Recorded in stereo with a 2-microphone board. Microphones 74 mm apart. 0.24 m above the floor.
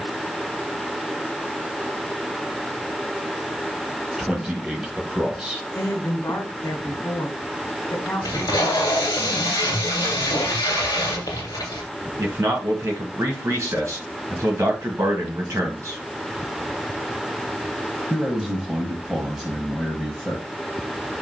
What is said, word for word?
twenty-eight across. It had been dark there before, but now if not, we'll take a brief recess until Doctor Barden returns. Here I was inclined to pause and admire the effect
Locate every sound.
4.2 s a man speaking: 10° right (ahead or behind), 1.1 m
5.8 s a woman speaking: 40° left (ahead or behind), 1.8 m
8.2 s tape being pulled: 55° left (ahead or behind), 1.5 m
12.2 s a man speaking: 35° right (ahead or behind), 2.5 m
18.1 s a man speaking: 5° right (ahead or behind), 1.1 m